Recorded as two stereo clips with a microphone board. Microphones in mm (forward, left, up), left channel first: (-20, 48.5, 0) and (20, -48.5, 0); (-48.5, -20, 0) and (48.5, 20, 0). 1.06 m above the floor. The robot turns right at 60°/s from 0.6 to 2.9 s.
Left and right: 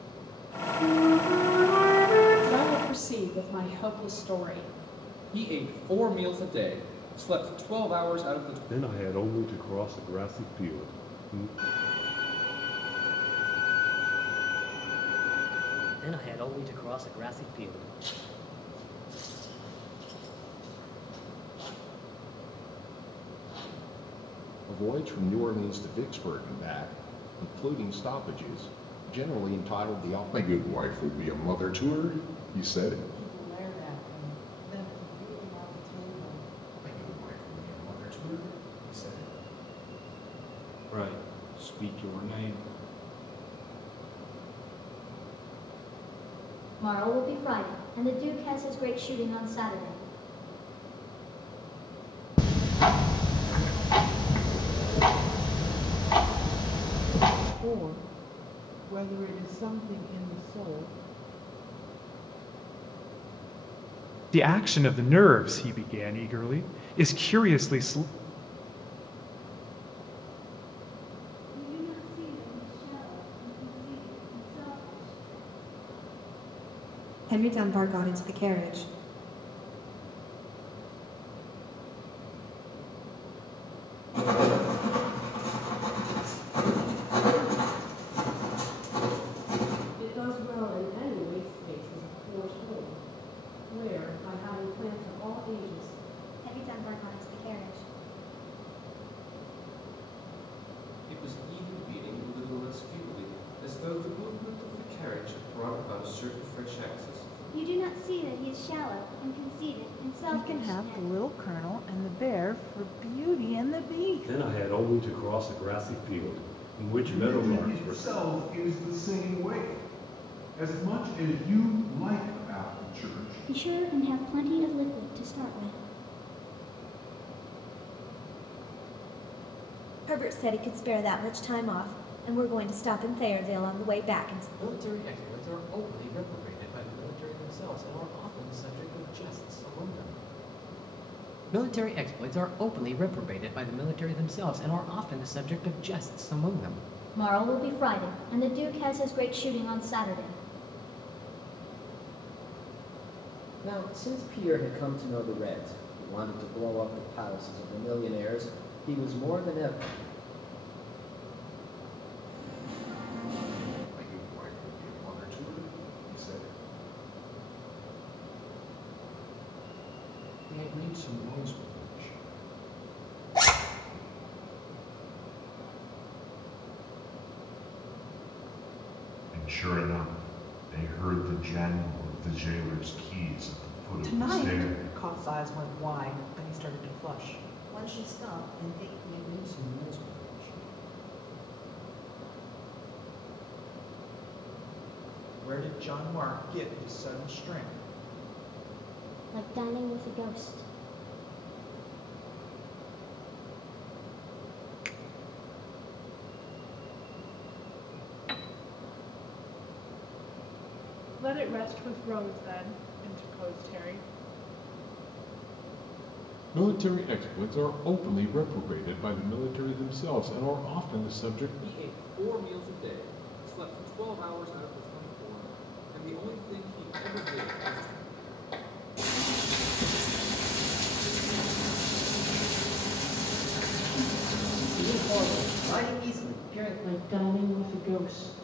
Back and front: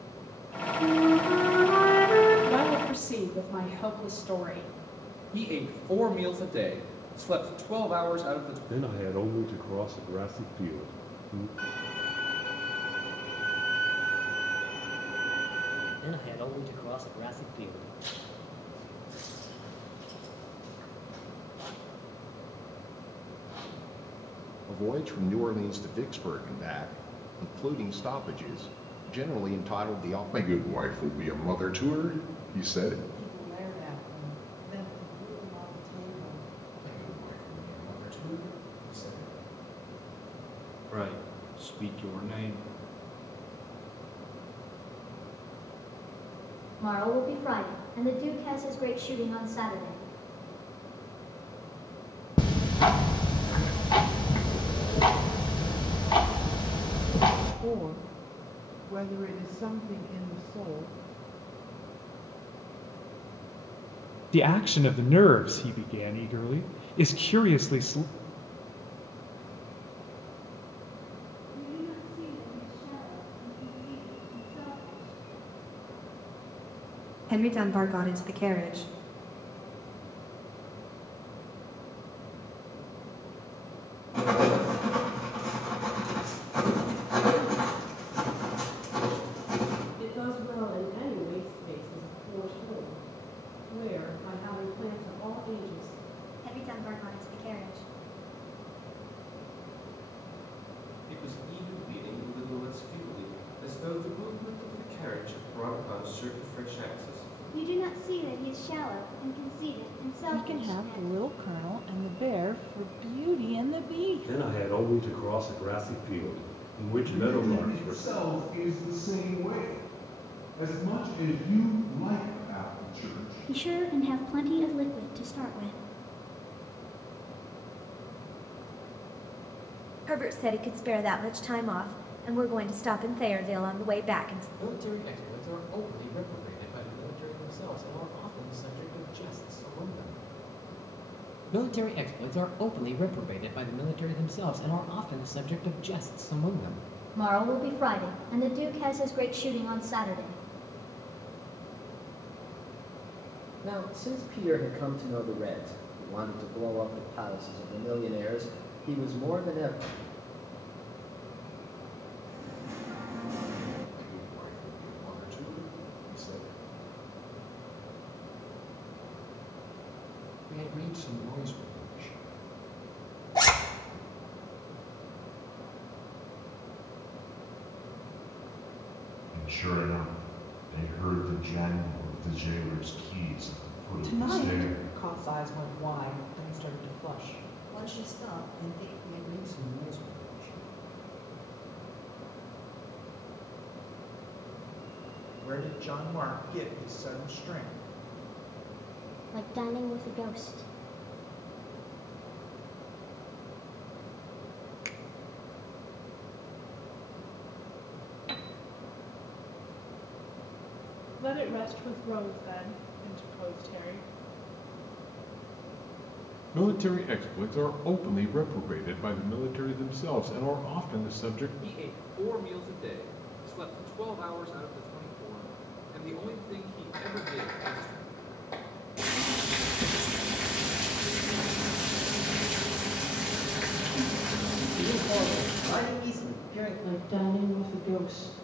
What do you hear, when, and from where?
0.8 s a flute: 65° left, 1.7 m; by 2.4 s 160° left, 1.7 m
2.5 s a woman speaking: 105° left, 2.5 m; by 4.7 s 130° left, 2.5 m
5.3 s a man speaking: 40° right, 1.8 m
8.7 s a man speaking: 55° left, 0.7 m
11.6 s a violin: 130° left, 2.5 m
16.0 s a man speaking: 155° right, 1.0 m
18.0 s a zipper: 85° left, 6 m
24.7 s a man speaking: 105° left, 0.8 m
30.3 s a man speaking: 100° left, 1.2 m
33.1 s a woman speaking: 75° left, 3.5 m
36.8 s a man speaking: 165° right, 7 m
40.9 s a man speaking: 110° left, 2 m
46.8 s a woman speaking: 140° left, 5 m
52.4 s ticking: 160° left, 1.0 m
57.6 s a woman speaking: 50° right, 1.0 m
64.3 s a man speaking: 160° right, 0.6 m
71.5 s a woman speaking: 140° left, 8 m
77.3 s a woman speaking: 55° right, 1.5 m
84.1 s writing: 115° left, 7.5 m
90.0 s a woman speaking: 160° left, 7.5 m
96.4 s a woman speaking: 105° left, 2.5 m
101.1 s a man speaking: 135° left, 6.5 m
107.5 s a woman speaking: 150° left, 1.9 m
110.3 s a woman speaking: 50° left, 0.6 m
114.3 s a man speaking: 140° left, 4.5 m
117.0 s a man speaking: 170° right, 5.5 m
123.5 s a woman speaking: 65° right, 2 m
130.1 s a woman speaking: 100° left, 0.9 m
134.6 s a man speaking: 160° left, 3 m
141.5 s a man speaking: 150° right, 1.1 m
147.2 s a woman speaking: 75° left, 1.6 m
153.6 s a man speaking: 85° left, 1.3 m
159.8 s a gunshot: 175° right, 2.5 m
162.3 s singing: 40° right, 0.8 m
164.0 s a man speaking: 175° right, 5.5 m
170.5 s a man speaking: 105° left, 4.5 m
173.3 s a zipper: 155° left, 0.9 m
179.3 s a man speaking: 165° right, 7 m
184.0 s a woman speaking: 165° right, 4.5 m
187.7 s a woman speaking: 140° right, 3 m
189.0 s a man speaking: 80° left, 5.5 m
195.4 s a man speaking: 140° left, 3.5 m
199.3 s a woman speaking: 60° right, 0.8 m
204.8 s a finger snap: 5° left, 0.5 m
208.3 s a piano: 35° left, 0.7 m
211.2 s a woman speaking: 135° right, 1.8 m
216.5 s a man speaking: 135° left, 1.2 m
221.6 s a man speaking: 55° right, 2.5 m
226.9 s a squeak: 145° left, 2.5 m
229.0 s boiling: 105° left, 5 m
234.8 s a man speaking: 145° left, 7 m
236.8 s a woman speaking: 175° left, 3 m